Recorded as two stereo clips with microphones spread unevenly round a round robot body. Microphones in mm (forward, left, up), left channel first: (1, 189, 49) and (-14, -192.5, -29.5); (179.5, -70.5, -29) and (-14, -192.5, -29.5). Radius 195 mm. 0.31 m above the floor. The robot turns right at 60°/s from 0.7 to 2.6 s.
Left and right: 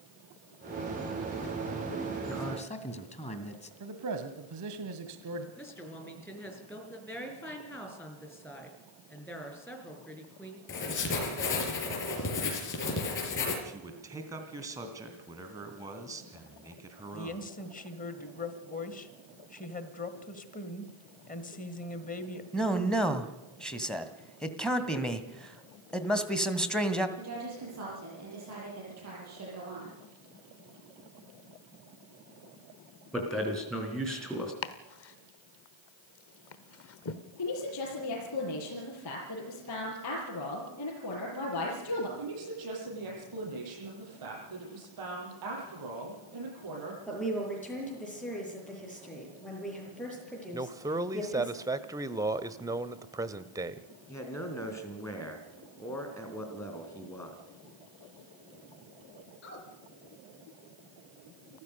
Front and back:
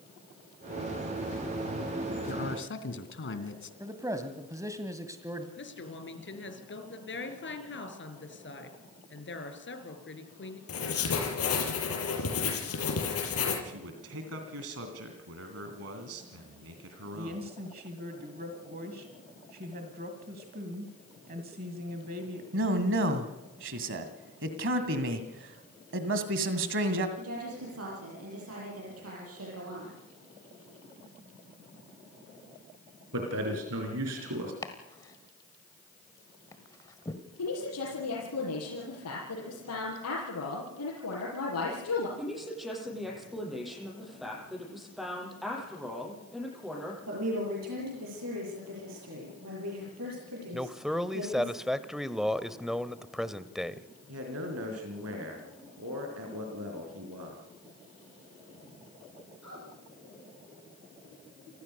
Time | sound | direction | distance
2.3 | a man speaking | 10° right | 2.5 m
3.8 | a man speaking | 75° right | 1.8 m
5.6 | a woman speaking | straight ahead | 4.5 m
10.7 | writing | 25° left | 6 m
13.7 | a man speaking | 170° right | 2.5 m
17.1 | a woman speaking | 160° left | 2.0 m
22.5 | a man speaking | 175° right | 1.9 m
27.2 | a woman speaking | 140° right | 7.5 m
33.1 | a man speaking | straight behind | 4 m
34.6 | chopping | 85° left | 1.3 m
37.4 | a woman speaking | 40° left | 6.5 m
42.2 | a woman speaking | 60° right | 10 m
47.1 | a woman speaking | 175° left | 9 m
50.5 | a man speaking | 65° right | 0.9 m
54.1 | a man speaking | 175° left | 4 m
59.4 | a woman speaking | 150° left | 5 m